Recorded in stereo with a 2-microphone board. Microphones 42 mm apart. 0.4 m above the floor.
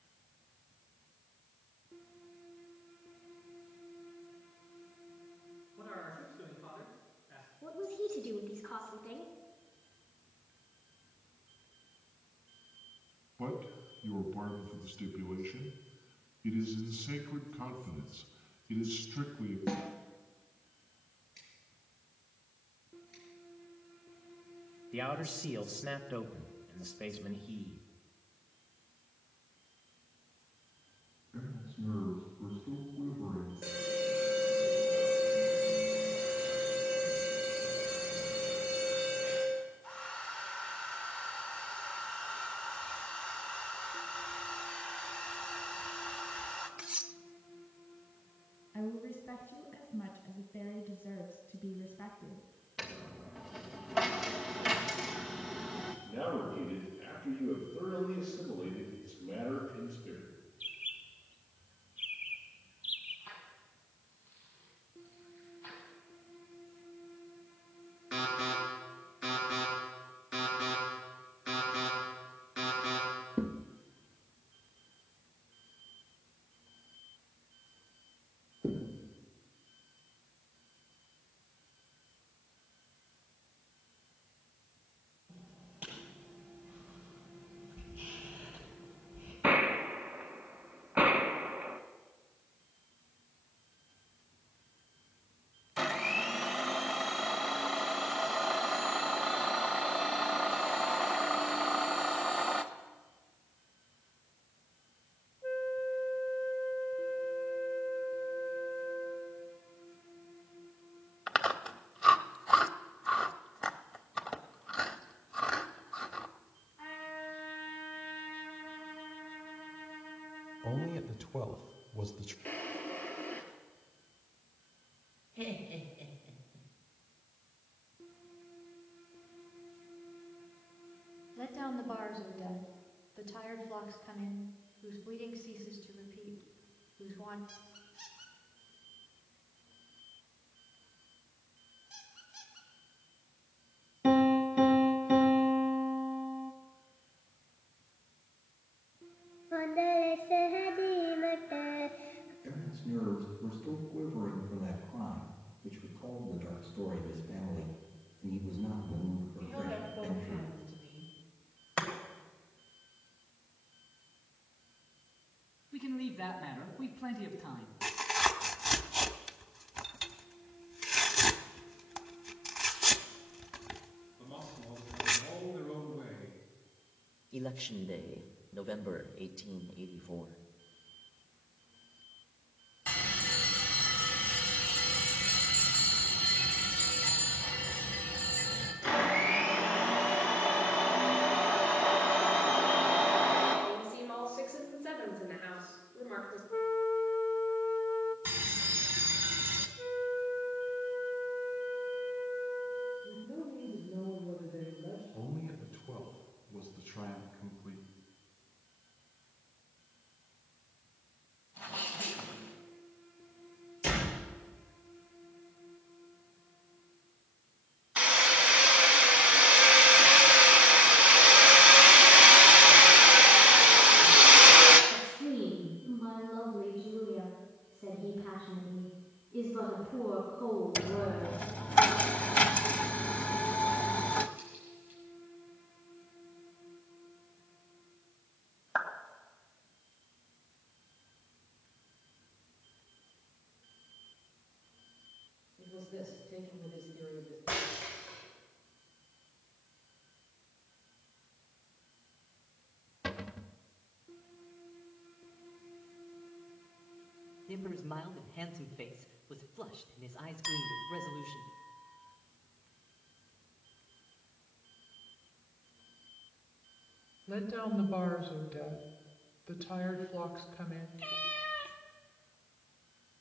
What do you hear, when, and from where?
5.8 s a man speaking: 25° left (ahead or behind), 4.5 m; by 7.5 s 30° left (ahead or behind), 5.5 m
7.6 s a woman speaking: 25° left (ahead or behind), 3.5 m
13.4 s a man speaking: 45° right (ahead or behind), 2.5 m
19.7 s a snare drum: 15° left (ahead or behind), 2.5 m
21.4 s scissors: 5° left (ahead or behind), 7 m
24.9 s a man speaking: 15° right (ahead or behind), 1.3 m
31.3 s a man speaking: 5° right (ahead or behind), 5 m
33.6 s an alarm: 30° right (ahead or behind), 5 m
39.8 s a hair dryer: 25° left (ahead or behind), 1.3 m
46.8 s cutlery clinking: 25° right (ahead or behind), 0.5 m
48.7 s a woman speaking: 60° left (ahead or behind), 3 m
52.8 s a dropped coin: centre (ahead or behind), 2.5 m
56.0 s a man speaking: 5° left (ahead or behind), 9.5 m
60.6 s a bird: 35° right (ahead or behind), 1.3 m
63.2 s keys jangling: 50° left (ahead or behind), 6.5 m
68.1 s an alarm: 10° right (ahead or behind), 7.5 m
73.4 s a thud: 45° right (ahead or behind), 0.6 m
78.6 s a thud: 30° right (ahead or behind), 2.5 m
85.3 s writing: 30° right (ahead or behind), 8 m
89.4 s a gunshot: 30° right (ahead or behind), 1.3 m
95.8 s a blender: centre (ahead or behind), 1.0 m
105.4 s a flute: 20° left (ahead or behind), 0.6 m
111.3 s chewing: 15° left (ahead or behind), 0.7 m
116.8 s a trumpet: 50° left (ahead or behind), 2 m
120.6 s a man speaking: 10° right (ahead or behind), 1.4 m
122.5 s a drawer: 40° left (ahead or behind), 1.7 m
125.4 s laughter: 30° right (ahead or behind), 4.5 m
131.4 s a woman speaking: 25° left (ahead or behind), 3.5 m
137.5 s a squeak: 15° right (ahead or behind), 2.5 m
144.0 s a piano: 15° right (ahead or behind), 2 m
149.5 s singing: 50° left (ahead or behind), 1.4 m
152.4 s a man speaking: 5° left (ahead or behind), 9.5 m
159.4 s a woman speaking: 25° right (ahead or behind), 7 m
161.8 s chopping: 25° left (ahead or behind), 2.0 m
165.7 s a man speaking: 10° left (ahead or behind), 3 m
167.8 s tearing paper: centre (ahead or behind), 0.6 m
174.2 s a man speaking: 15° left (ahead or behind), 6.5 m
177.3 s a man speaking: 20° left (ahead or behind), 1.1 m
182.9 s a bell: 40° left (ahead or behind), 1.8 m
188.8 s a blender: 30° left (ahead or behind), 5 m
193.7 s a woman speaking: 30° left (ahead or behind), 5.5 m
196.5 s a flute: 45° left (ahead or behind), 0.6 m
198.2 s a bell: 60° right (ahead or behind), 1.2 m
199.8 s a flute: 45° right (ahead or behind), 2 m
203.0 s a woman speaking: 35° left (ahead or behind), 6 m
205.1 s a man speaking: 40° left (ahead or behind), 4 m
211.6 s a sneeze: 45° left (ahead or behind), 3.5 m
213.8 s a door slam: 30° left (ahead or behind), 6 m
218.0 s hammering: 30° right (ahead or behind), 1.6 m
224.9 s a woman speaking: 25° left (ahead or behind), 5 m
230.8 s a dropped coin: 35° left (ahead or behind), 0.7 m
234.4 s a crack: 35° right (ahead or behind), 6.5 m
238.8 s a clap: 10° left (ahead or behind), 1.6 m
245.6 s a man speaking: 15° left (ahead or behind), 8 m
247.5 s breaking glass: 40° left (ahead or behind), 8 m
253.0 s a cupboard door: 5° left (ahead or behind), 0.6 m
257.5 s a man speaking: 20° left (ahead or behind), 1.0 m
260.4 s a clink: 5° right (ahead or behind), 1.2 m
267.3 s a woman speaking: 30° left (ahead or behind), 2 m
271.0 s a cat meowing: 40° left (ahead or behind), 1.4 m